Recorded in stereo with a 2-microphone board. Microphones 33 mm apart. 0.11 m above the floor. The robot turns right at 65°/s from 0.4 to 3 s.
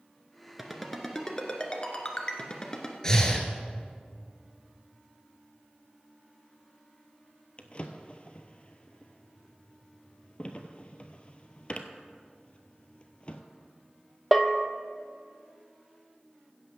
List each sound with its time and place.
0.6 s a ringtone: 10° right (ahead or behind), 1.2 m; by 2.9 s 20° left (ahead or behind), 1.2 m
3.0 s breathing: 20° left (ahead or behind), 1.3 m
7.6 s a drawer: 40° left (ahead or behind), 0.9 m
14.3 s a bell: 10° left (ahead or behind), 0.7 m